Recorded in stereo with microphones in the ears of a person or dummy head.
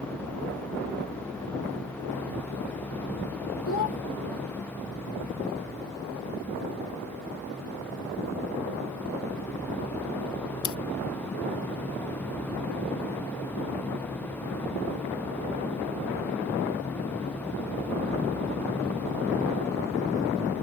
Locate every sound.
3.7 s a child speaking: 75° left (ahead or behind)
10.6 s scissors: 30° left (ahead or behind)